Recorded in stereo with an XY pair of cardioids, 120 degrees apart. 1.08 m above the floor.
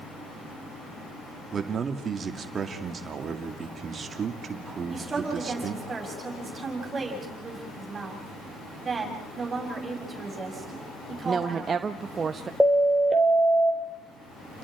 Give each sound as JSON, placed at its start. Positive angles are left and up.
{"t": 1.5, "sound": "a man speaking", "azimuth_deg": -40, "distance_m": 2.0}
{"t": 4.9, "sound": "a woman speaking", "azimuth_deg": -30, "distance_m": 6.0}
{"t": 11.2, "sound": "a woman speaking", "azimuth_deg": -35, "distance_m": 0.9}
{"t": 12.6, "sound": "a siren", "azimuth_deg": -5, "distance_m": 4.0}